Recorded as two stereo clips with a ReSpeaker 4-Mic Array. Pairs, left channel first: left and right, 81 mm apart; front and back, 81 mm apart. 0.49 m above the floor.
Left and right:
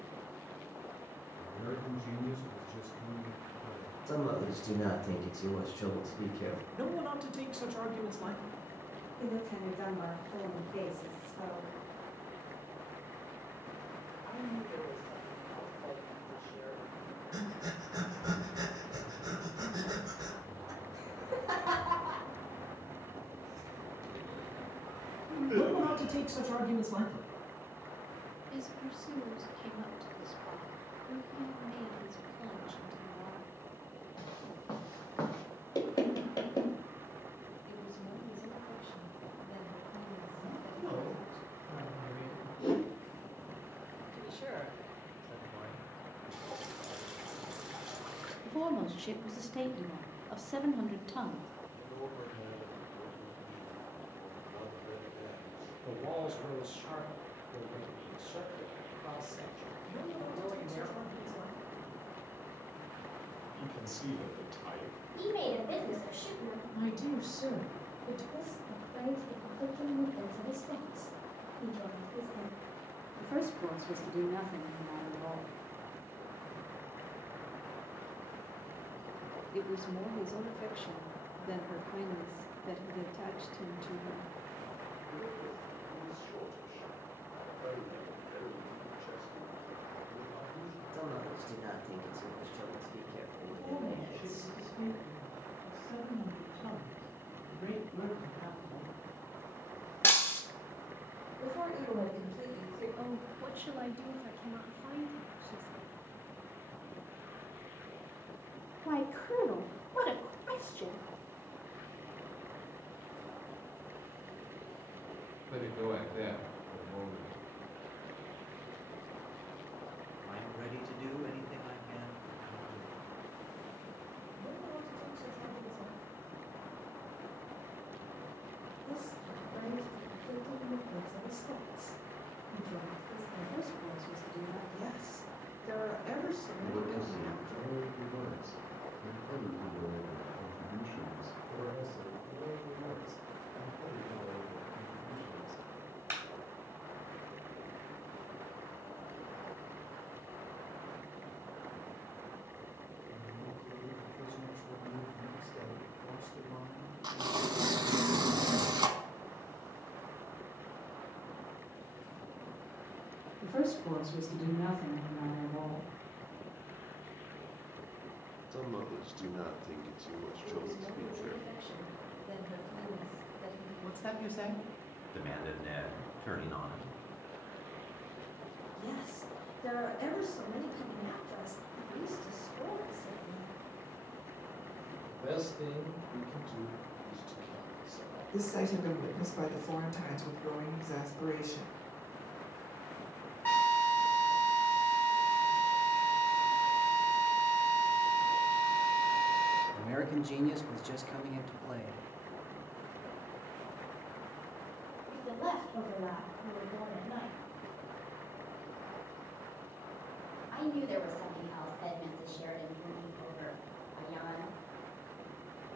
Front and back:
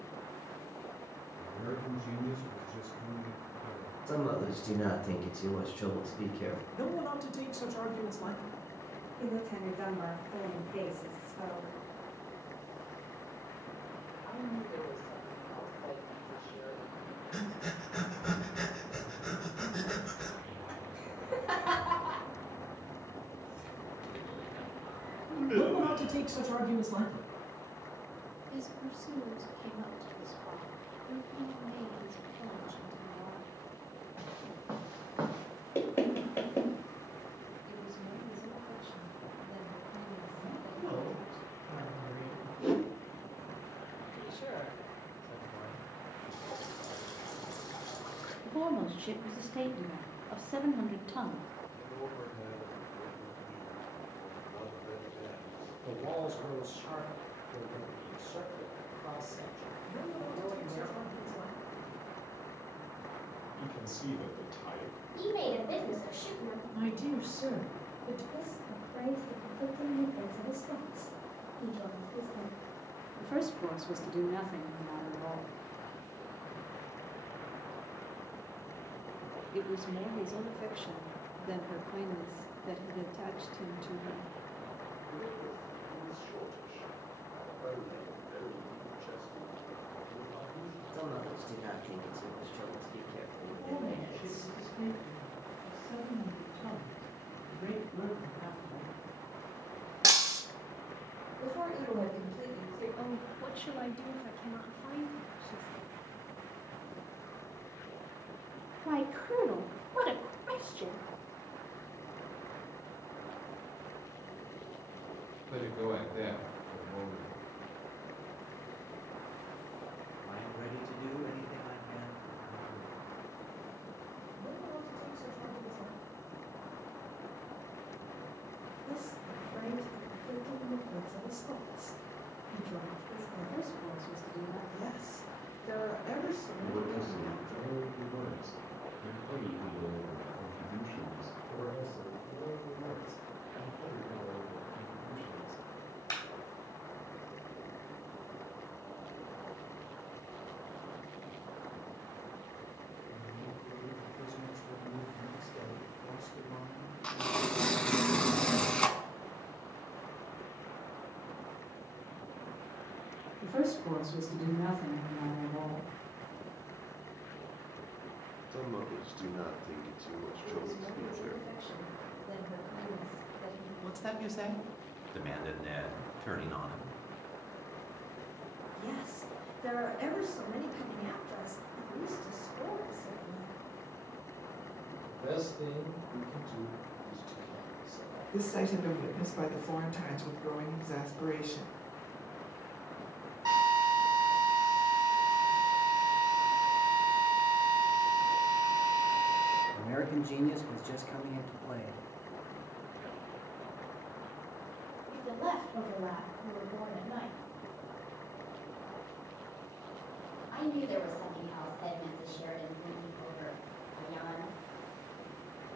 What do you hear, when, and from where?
1.4 s a man speaking: 140° left, 4 m
4.1 s a man speaking: 70° left, 1.8 m
6.7 s a man speaking: 20° right, 1.2 m
9.2 s a woman speaking: 130° left, 1.7 m
14.2 s a woman speaking: 40° left, 2 m
17.3 s breathing: 80° right, 1.0 m
20.4 s laughter: 110° right, 1.9 m
25.5 s a man speaking: 150° right, 3.5 m
28.5 s a woman speaking: 165° right, 1.0 m
34.2 s footsteps: 115° left, 3 m; by 35.4 s 155° left, 2.5 m
35.8 s knocking: 55° left, 1.1 m
37.6 s a woman speaking: 155° left, 2.5 m
40.4 s a woman speaking: 150° right, 3.5 m
42.6 s a whoosh: 100° left, 1.8 m
44.1 s a man speaking: 10° right, 1.2 m
46.3 s dripping: 10° right, 1.1 m
48.5 s a woman speaking: 175° right, 0.8 m
51.7 s a man speaking: 55° left, 3 m
55.9 s a man speaking: 165° right, 1.1 m
59.9 s a man speaking: 55° left, 2.5 m
63.6 s a man speaking: 5° left, 2.0 m
65.2 s a woman speaking: 35° left, 2.5 m
66.6 s a woman speaking: 120° left, 1.6 m
68.3 s a woman speaking: 160° left, 3 m
73.2 s a woman speaking: 110° right, 0.7 m
79.5 s a woman speaking: 140° left, 0.7 m
85.0 s a man speaking: 135° left, 3.5 m
90.9 s a man speaking: 130° right, 1.0 m
93.5 s a woman speaking: 135° left, 4 m
100.0 s breaking glass: 145° left, 0.8 m
101.4 s a woman speaking: 145° right, 2 m
103.0 s a woman speaking: 60° right, 0.7 m
108.8 s a woman speaking: 130° left, 0.8 m
115.5 s a man speaking: 140° right, 1.5 m
120.2 s a man speaking: straight ahead, 0.9 m
124.4 s a man speaking: 145° right, 2 m
128.9 s a woman speaking: 105° left, 1.9 m
133.4 s a woman speaking: 25° left, 1.0 m
134.7 s a woman speaking: 15° left, 1.8 m
136.6 s a man speaking: 140° right, 2.5 m
141.5 s a man speaking: 55° right, 2 m
146.1 s a clap: 30° right, 3 m
153.1 s a man speaking: 30° left, 1.6 m
157.0 s tearing paper: 75° right, 0.6 m
163.4 s a woman speaking: 150° left, 1.6 m
168.5 s a man speaking: 145° right, 0.7 m
170.4 s a woman speaking: 155° right, 2.5 m
173.8 s a man speaking: 90° left, 0.9 m
178.8 s a woman speaking: 105° left, 1.9 m
185.1 s a man speaking: 165° right, 2.5 m
188.3 s a woman speaking: 65° left, 1.7 m
193.4 s a drill: 155° left, 3.5 m
199.7 s a man speaking: straight ahead, 0.7 m
205.1 s a woman speaking: 150° left, 3 m
210.5 s a woman speaking: 35° left, 2.5 m